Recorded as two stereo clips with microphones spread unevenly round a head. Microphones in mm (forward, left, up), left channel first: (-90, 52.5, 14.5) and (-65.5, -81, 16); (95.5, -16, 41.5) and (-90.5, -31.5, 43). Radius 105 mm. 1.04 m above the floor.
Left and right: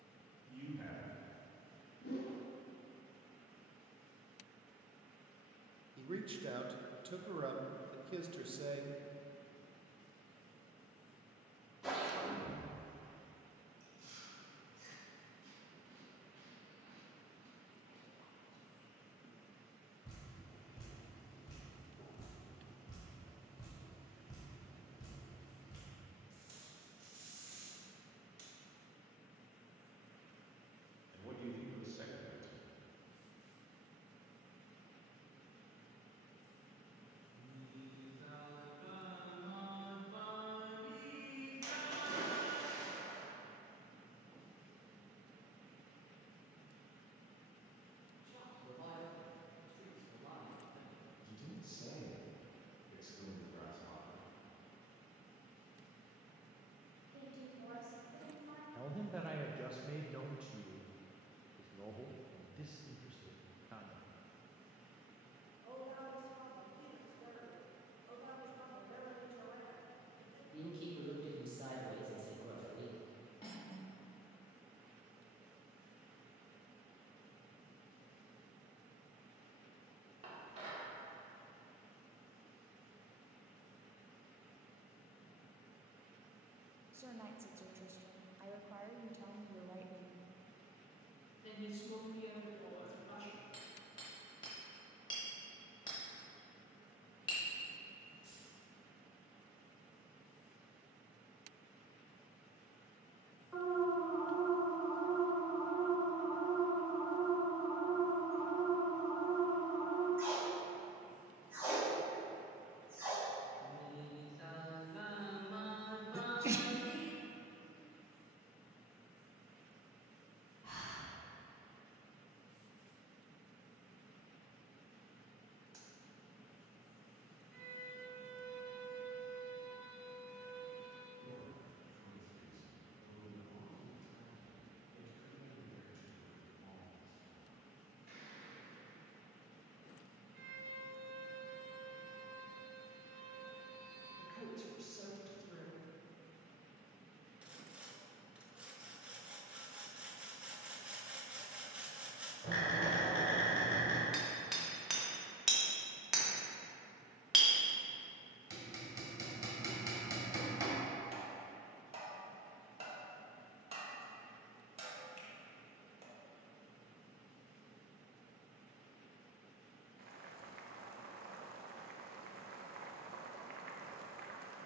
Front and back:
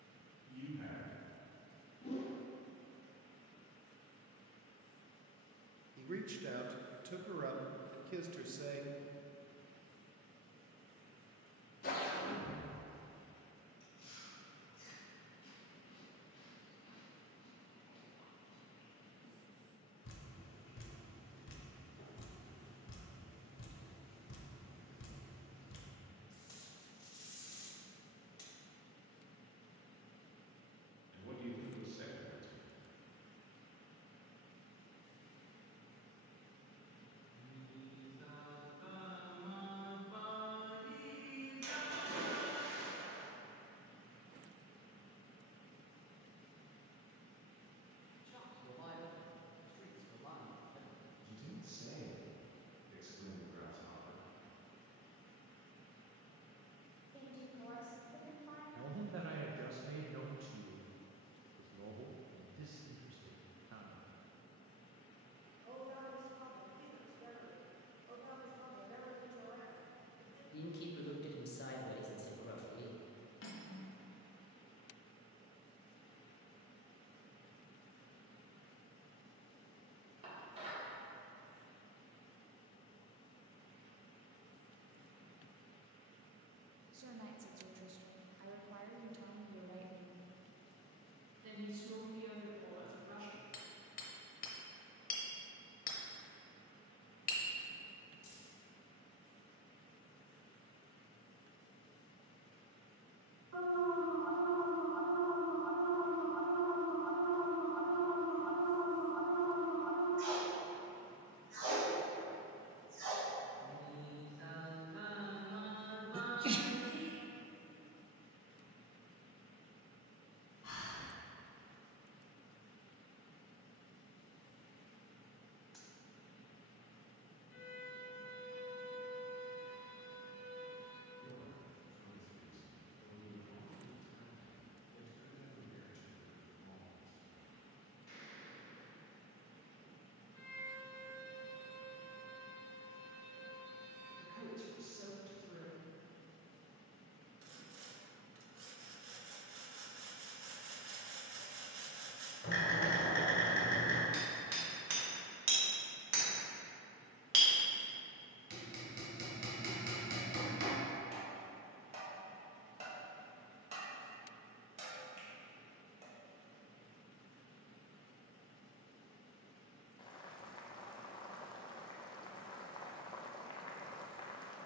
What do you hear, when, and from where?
0.5 s a man speaking: 155° right, 1.3 m
2.0 s a whoosh: 65° left, 0.5 m
6.0 s a man speaking: 130° right, 0.7 m
11.8 s a whoosh: 10° left, 0.6 m
13.8 s chewing: 55° right, 1.5 m
20.1 s dripping: 30° left, 0.8 m
26.3 s tape being pulled: 65° right, 1.3 m
31.1 s a man speaking: 150° right, 1.5 m
37.3 s singing: 90° right, 1.4 m
41.6 s a splash: 145° right, 1.7 m
48.2 s a man speaking: 80° right, 1.1 m
51.2 s a man speaking: 160° left, 2 m
57.1 s a woman speaking: 75° right, 0.9 m
58.8 s a man speaking: 160° right, 0.5 m
65.6 s a woman speaking: 125° right, 1.8 m
70.5 s a woman speaking: 20° right, 1.0 m
73.4 s cutlery clinking: 35° left, 0.7 m
80.2 s dishes clattering: 115° right, 1.7 m
86.9 s a woman speaking: 155° right, 0.7 m
91.4 s a woman speaking: 135° left, 2 m
93.5 s hammering: 40° left, 0.9 m
98.2 s keys jangling: 5° left, 1.6 m
103.5 s an alarm: 165° right, 1.6 m
110.2 s tape being pulled: 155° right, 1.9 m
113.6 s singing: 165° right, 1.4 m
116.1 s a sneeze: 135° right, 0.6 m
120.6 s breathing: 20° left, 1.3 m
125.7 s a dropped coin: 85° right, 0.9 m
127.5 s a violin: 5° left, 1.7 m
131.2 s a man speaking: 45° right, 1.7 m
138.1 s an explosion: 65° right, 2 m
140.3 s a violin: 75° right, 1.6 m
144.2 s a woman speaking: 170° right, 2 m
147.4 s sawing: 160° right, 0.9 m
152.4 s typing on a keyboard: 40° right, 1.7 m
154.1 s hammering: 165° right, 2.0 m
158.5 s hammering: 145° right, 1.7 m
161.1 s tapping: 120° right, 1.4 m
165.2 s a finger snap: 135° left, 1.4 m
170.0 s boiling: 65° right, 0.5 m